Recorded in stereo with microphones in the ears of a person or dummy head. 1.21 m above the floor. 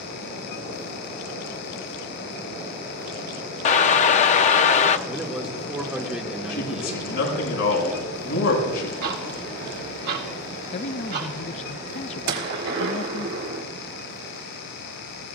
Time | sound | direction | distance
3.6 | an explosion | 35° left (ahead or behind) | 0.6 m
5.1 | a man speaking | 10° right (ahead or behind) | 1.8 m
6.5 | a man speaking | 65° left (ahead or behind) | 6 m
9.0 | ticking | 60° right (ahead or behind) | 2.5 m
10.7 | a man speaking | 40° left (ahead or behind) | 0.5 m
12.3 | a gunshot | 65° right (ahead or behind) | 2.5 m